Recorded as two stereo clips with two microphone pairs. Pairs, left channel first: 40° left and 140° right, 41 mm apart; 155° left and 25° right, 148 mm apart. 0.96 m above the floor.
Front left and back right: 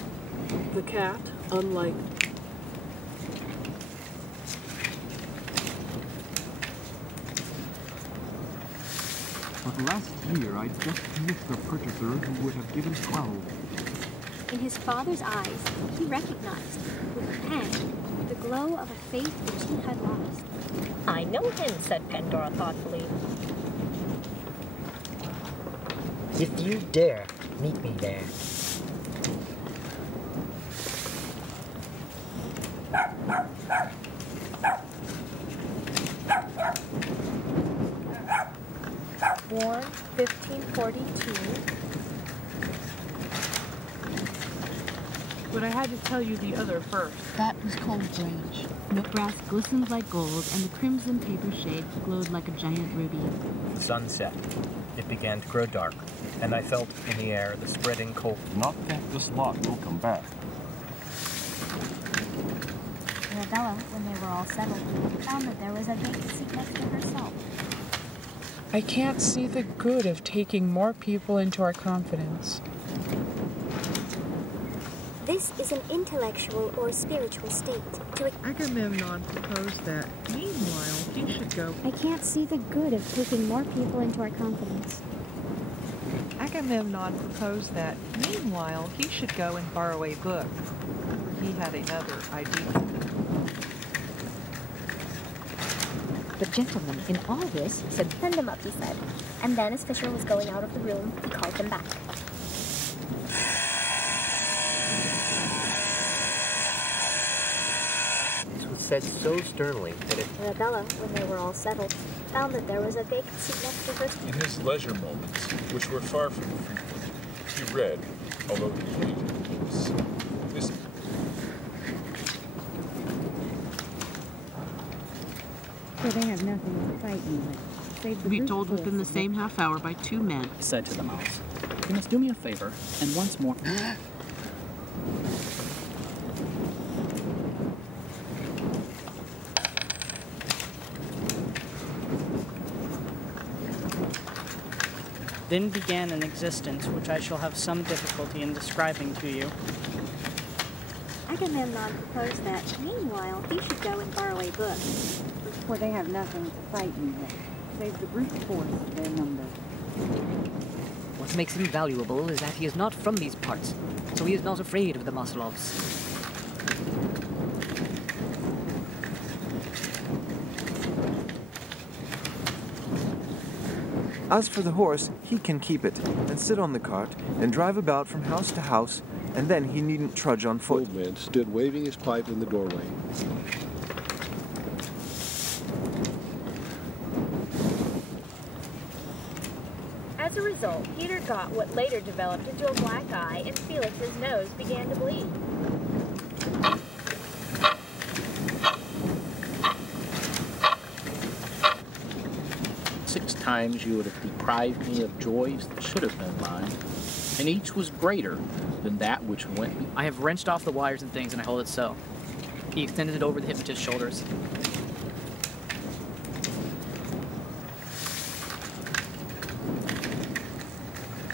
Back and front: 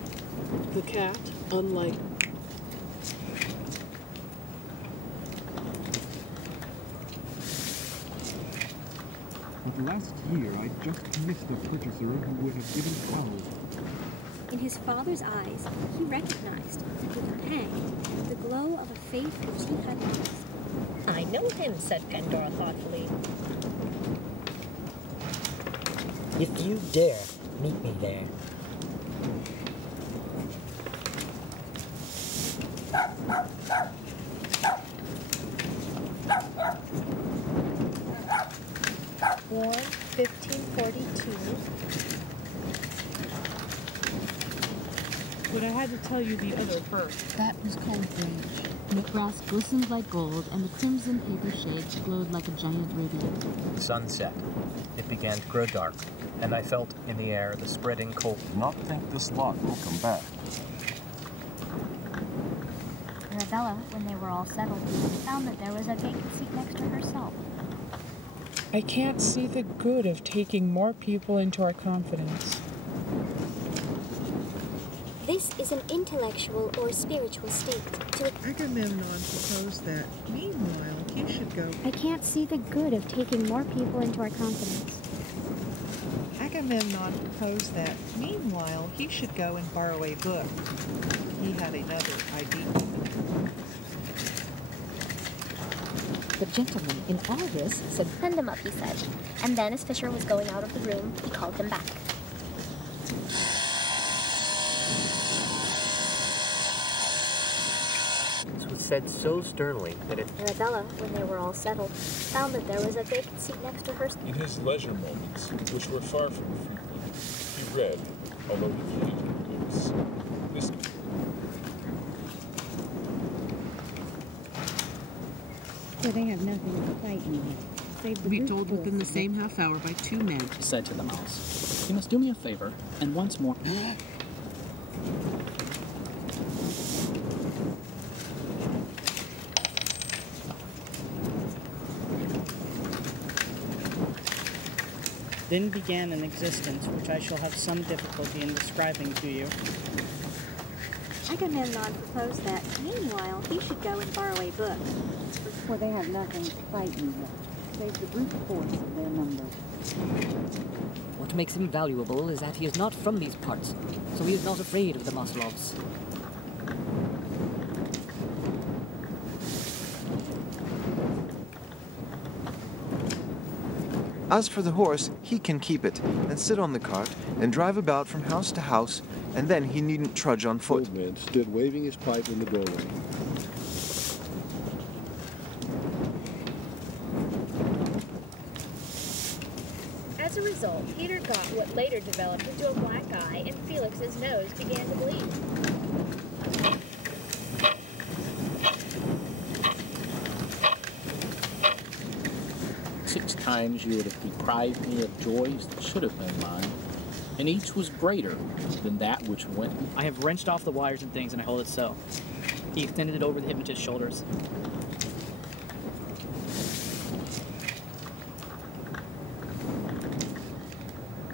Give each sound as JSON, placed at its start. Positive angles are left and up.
{"t": 0.7, "sound": "a woman speaking", "azimuth_deg": -175}
{"t": 2.2, "sound": "a finger snap", "azimuth_deg": 0}
{"t": 9.6, "sound": "a man speaking", "azimuth_deg": -40}
{"t": 14.5, "sound": "a woman speaking", "azimuth_deg": -30}
{"t": 21.1, "sound": "a woman speaking", "azimuth_deg": -10}
{"t": 26.4, "sound": "a man speaking", "azimuth_deg": 110}
{"t": 32.9, "sound": "a dog barking", "azimuth_deg": -145}
{"t": 39.5, "sound": "a woman speaking", "azimuth_deg": -175}
{"t": 45.5, "sound": "a woman speaking", "azimuth_deg": 180}
{"t": 47.4, "sound": "a woman speaking", "azimuth_deg": -35}
{"t": 49.1, "sound": "a woman speaking", "azimuth_deg": -85}
{"t": 53.7, "sound": "a man speaking", "azimuth_deg": 40}
{"t": 58.5, "sound": "a man speaking", "azimuth_deg": -95}
{"t": 63.3, "sound": "a woman speaking", "azimuth_deg": -105}
{"t": 68.7, "sound": "a woman speaking", "azimuth_deg": -60}
{"t": 75.2, "sound": "a woman speaking", "azimuth_deg": -150}
{"t": 78.4, "sound": "a woman speaking", "azimuth_deg": -15}
{"t": 81.8, "sound": "a woman speaking", "azimuth_deg": -125}
{"t": 86.4, "sound": "a woman speaking", "azimuth_deg": 170}
{"t": 92.8, "sound": "a cupboard door", "azimuth_deg": 15}
{"t": 96.4, "sound": "a woman speaking", "azimuth_deg": 0}
{"t": 98.2, "sound": "a woman speaking", "azimuth_deg": 60}
{"t": 103.3, "sound": "hammering", "azimuth_deg": 30}
{"t": 108.5, "sound": "a man speaking", "azimuth_deg": 75}
{"t": 110.4, "sound": "a woman speaking", "azimuth_deg": 50}
{"t": 114.2, "sound": "a man speaking", "azimuth_deg": 115}
{"t": 126.0, "sound": "a woman speaking", "azimuth_deg": 10}
{"t": 128.2, "sound": "a woman speaking", "azimuth_deg": -20}
{"t": 130.6, "sound": "a man speaking", "azimuth_deg": -150}
{"t": 133.6, "sound": "a gasp", "azimuth_deg": 110}
{"t": 139.6, "sound": "a dropped coin", "azimuth_deg": -175}
{"t": 145.5, "sound": "a man speaking", "azimuth_deg": -40}
{"t": 151.3, "sound": "a woman speaking", "azimuth_deg": 45}
{"t": 155.7, "sound": "a woman speaking", "azimuth_deg": -80}
{"t": 161.2, "sound": "a man speaking", "azimuth_deg": 110}
{"t": 174.3, "sound": "a man speaking", "azimuth_deg": -110}
{"t": 180.7, "sound": "a man speaking", "azimuth_deg": 140}
{"t": 190.2, "sound": "a woman speaking", "azimuth_deg": -10}
{"t": 196.6, "sound": "ticking", "azimuth_deg": -55}
{"t": 203.1, "sound": "a man speaking", "azimuth_deg": 105}
{"t": 210.0, "sound": "a man speaking", "azimuth_deg": 135}